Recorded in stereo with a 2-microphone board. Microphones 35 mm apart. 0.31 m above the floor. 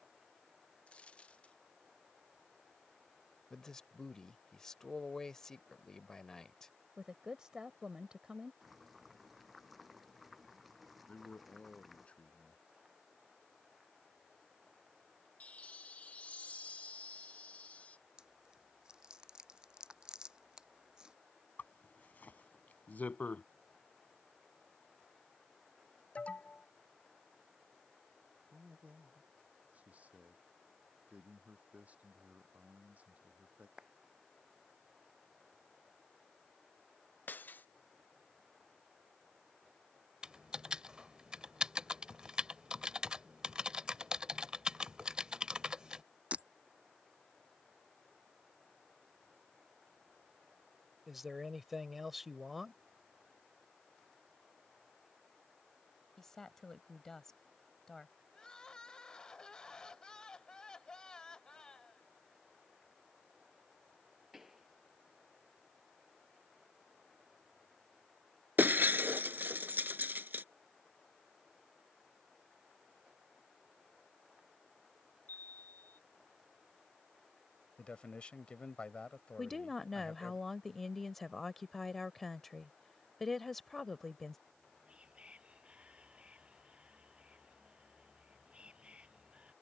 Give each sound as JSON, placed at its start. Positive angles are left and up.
{"t": 0.9, "sound": "a dropped coin", "side_deg": 40}
{"t": 3.5, "sound": "a man speaking", "side_deg": 15}
{"t": 7.0, "sound": "a woman speaking", "side_deg": -20}
{"t": 8.6, "sound": "boiling", "side_deg": -5}
{"t": 11.1, "sound": "a man speaking", "side_deg": 40}
{"t": 15.4, "sound": "a chime", "side_deg": 40}
{"t": 18.2, "sound": "chewing", "side_deg": -25}
{"t": 21.6, "sound": "a zipper", "side_deg": 55}
{"t": 26.1, "sound": "an alarm", "side_deg": 35}
{"t": 28.5, "sound": "a man speaking", "side_deg": -50}
{"t": 33.8, "sound": "a clap", "side_deg": -30}
{"t": 37.3, "sound": "breaking glass", "side_deg": 65}
{"t": 40.2, "sound": "typing on a keyboard", "side_deg": -25}
{"t": 46.3, "sound": "breaking glass", "side_deg": -40}
{"t": 51.1, "sound": "a man speaking", "side_deg": -10}
{"t": 56.2, "sound": "a woman speaking", "side_deg": 15}
{"t": 58.3, "sound": "crying", "side_deg": 20}
{"t": 64.3, "sound": "a pop", "side_deg": -15}
{"t": 68.6, "sound": "breaking glass", "side_deg": -85}
{"t": 75.3, "sound": "a chime", "side_deg": 65}
{"t": 77.8, "sound": "a man speaking", "side_deg": 35}
{"t": 79.4, "sound": "a woman speaking", "side_deg": 5}
{"t": 84.5, "sound": "whispering", "side_deg": -35}